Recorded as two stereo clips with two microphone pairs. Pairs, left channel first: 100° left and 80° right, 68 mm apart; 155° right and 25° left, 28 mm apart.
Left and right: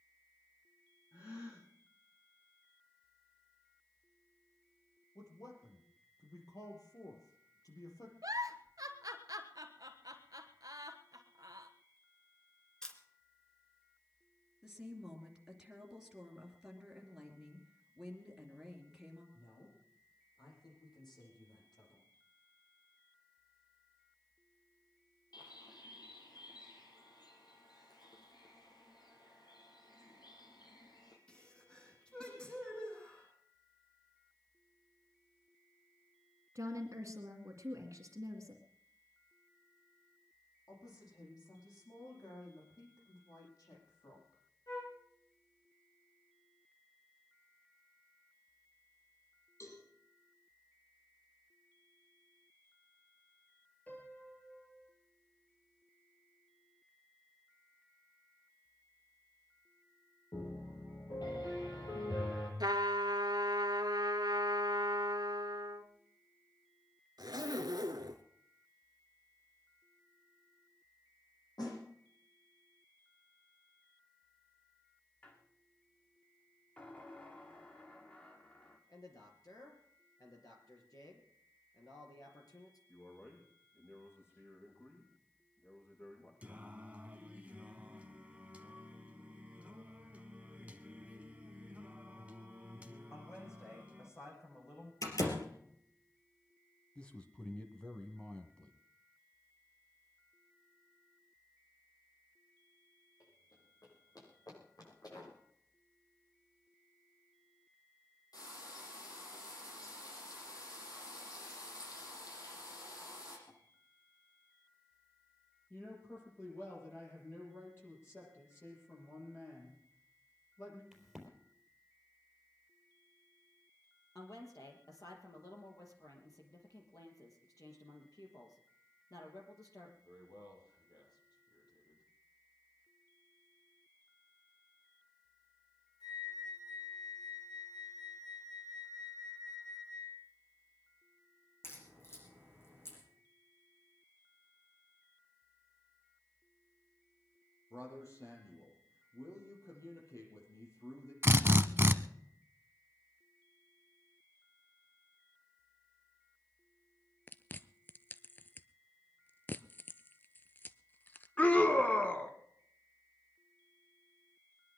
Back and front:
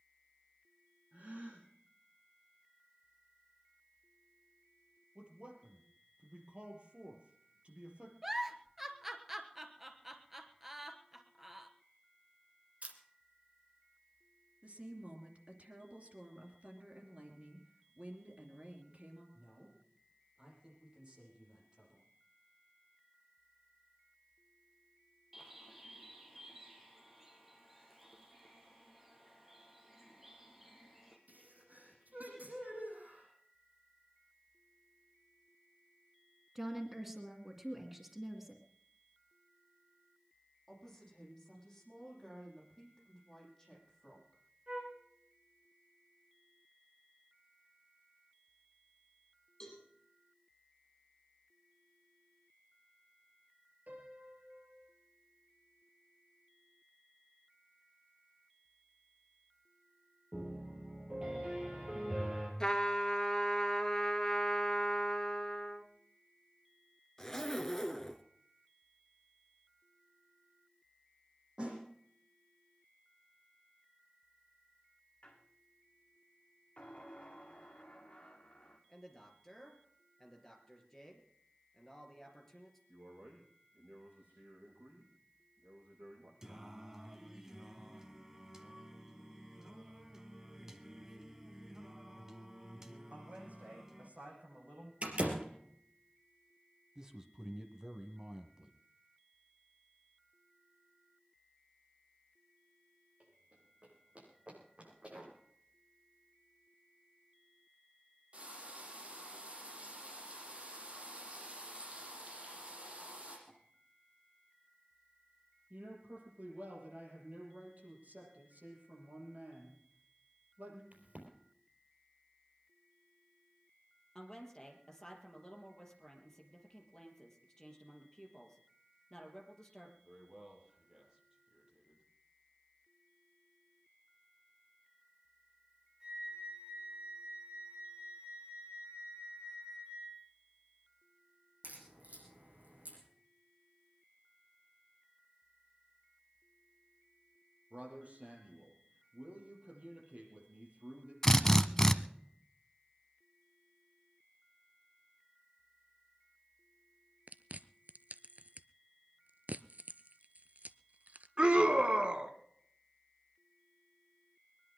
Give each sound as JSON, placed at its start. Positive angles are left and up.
{"t": 1.1, "sound": "a gasp", "azimuth_deg": 55, "distance_m": 6.0}
{"t": 5.2, "sound": "a man speaking", "azimuth_deg": 70, "distance_m": 3.5}
{"t": 8.2, "sound": "a giggle", "azimuth_deg": -50, "distance_m": 1.3}
{"t": 12.8, "sound": "a camera shutter", "azimuth_deg": 20, "distance_m": 2.0}
{"t": 14.6, "sound": "a woman speaking", "azimuth_deg": 0, "distance_m": 3.0}
{"t": 19.3, "sound": "a man speaking", "azimuth_deg": 85, "distance_m": 8.5}
{"t": 25.3, "sound": "a bird", "azimuth_deg": 105, "distance_m": 3.0}
{"t": 31.3, "sound": "a sneeze", "azimuth_deg": 25, "distance_m": 8.5}
{"t": 36.5, "sound": "a woman speaking", "azimuth_deg": -55, "distance_m": 1.9}
{"t": 40.7, "sound": "a woman speaking", "azimuth_deg": 125, "distance_m": 7.5}
{"t": 44.7, "sound": "a flute", "azimuth_deg": 70, "distance_m": 5.5}
{"t": 49.6, "sound": "a cowbell", "azimuth_deg": 140, "distance_m": 7.0}
{"t": 53.9, "sound": "a piano", "azimuth_deg": 30, "distance_m": 3.0}
{"t": 60.3, "sound": "a piano", "azimuth_deg": 90, "distance_m": 5.5}
{"t": 62.6, "sound": "a trumpet", "azimuth_deg": -90, "distance_m": 1.2}
{"t": 67.2, "sound": "a zipper", "azimuth_deg": -80, "distance_m": 1.1}
{"t": 71.6, "sound": "a snare drum", "azimuth_deg": 80, "distance_m": 9.5}
{"t": 75.2, "sound": "a squeak", "azimuth_deg": 165, "distance_m": 2.5}
{"t": 78.9, "sound": "a man speaking", "azimuth_deg": 125, "distance_m": 4.0}
{"t": 82.9, "sound": "a man speaking", "azimuth_deg": 40, "distance_m": 8.0}
{"t": 86.4, "sound": "singing", "azimuth_deg": -25, "distance_m": 1.0}
{"t": 93.1, "sound": "a woman speaking", "azimuth_deg": 50, "distance_m": 8.5}
{"t": 95.0, "sound": "a door slam", "azimuth_deg": 65, "distance_m": 3.0}
{"t": 97.0, "sound": "a man speaking", "azimuth_deg": 40, "distance_m": 1.2}
{"t": 103.2, "sound": "running footsteps", "azimuth_deg": 65, "distance_m": 6.5}
{"t": 108.3, "sound": "frying", "azimuth_deg": 70, "distance_m": 6.5}
{"t": 113.5, "sound": "tapping", "azimuth_deg": 70, "distance_m": 9.0}
{"t": 115.7, "sound": "a man speaking", "azimuth_deg": 40, "distance_m": 7.0}
{"t": 120.9, "sound": "a crack", "azimuth_deg": 10, "distance_m": 4.0}
{"t": 124.2, "sound": "a woman speaking", "azimuth_deg": 135, "distance_m": 3.5}
{"t": 130.0, "sound": "a man speaking", "azimuth_deg": 90, "distance_m": 6.0}
{"t": 136.0, "sound": "a flute", "azimuth_deg": 85, "distance_m": 4.5}
{"t": 141.6, "sound": "a crack", "azimuth_deg": 45, "distance_m": 5.0}
{"t": 147.7, "sound": "a man speaking", "azimuth_deg": 60, "distance_m": 5.5}
{"t": 151.2, "sound": "a drill", "azimuth_deg": -85, "distance_m": 0.6}
{"t": 157.3, "sound": "chewing", "azimuth_deg": 30, "distance_m": 0.5}
{"t": 161.4, "sound": "a scream", "azimuth_deg": 35, "distance_m": 1.6}